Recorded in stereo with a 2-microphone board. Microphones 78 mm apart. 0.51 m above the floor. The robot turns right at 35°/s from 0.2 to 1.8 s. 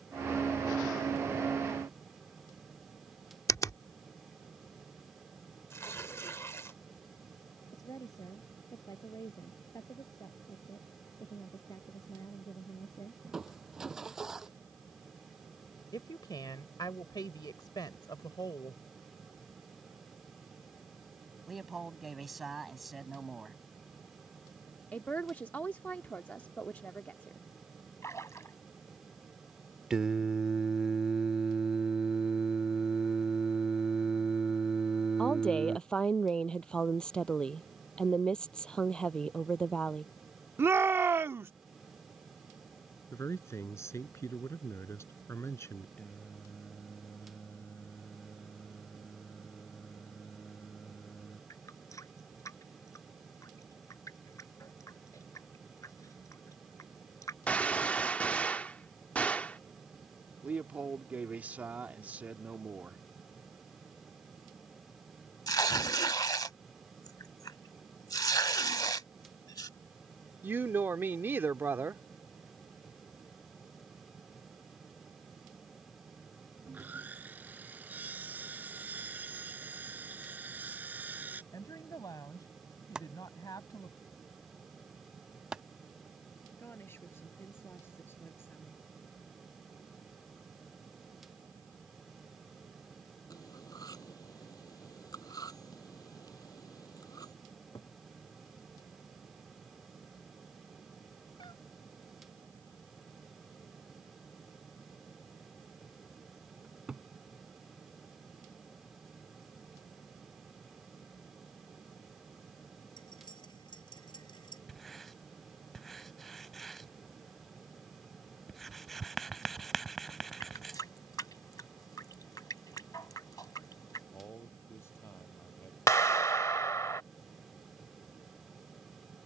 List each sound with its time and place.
3.5 s a finger snap: 40° left (ahead or behind)
5.7 s tearing paper: 35° left (ahead or behind)
7.7 s a woman speaking: 50° left (ahead or behind)
13.2 s crushing: 5° right (ahead or behind)
15.9 s a woman speaking: 65° left (ahead or behind)
21.5 s a man speaking: centre (ahead or behind)
24.9 s a woman speaking: 20° left (ahead or behind)
28.0 s a splash: 40° left (ahead or behind)
29.9 s singing: 10° right (ahead or behind)
35.2 s a woman speaking: 10° left (ahead or behind)
40.6 s a shout: 35° right (ahead or behind)
43.1 s a man speaking: 35° left (ahead or behind)
46.0 s singing: 15° left (ahead or behind)
51.5 s a running tap: 45° left (ahead or behind)
57.5 s a gunshot: 15° left (ahead or behind)
60.4 s a man speaking: 20° right (ahead or behind)
65.5 s tearing paper: 55° left (ahead or behind)
70.4 s a woman speaking: 30° right (ahead or behind)
76.7 s sawing: 25° right (ahead or behind)
81.5 s a woman speaking: 50° left (ahead or behind)
83.0 s chopping: 10° right (ahead or behind)
86.6 s a woman speaking: 30° left (ahead or behind)
93.3 s cutlery clinking: 50° left (ahead or behind)
97.5 s a cupboard door: 60° left (ahead or behind)
101.4 s a cat meowing: 70° left (ahead or behind)
106.6 s a cupboard door: 10° right (ahead or behind)
113.0 s cutlery clinking: 75° left (ahead or behind)
114.7 s writing: 5° left (ahead or behind)
120.4 s a running tap: 55° left (ahead or behind)
124.1 s a man speaking: 30° left (ahead or behind)
125.9 s a clap: 45° left (ahead or behind)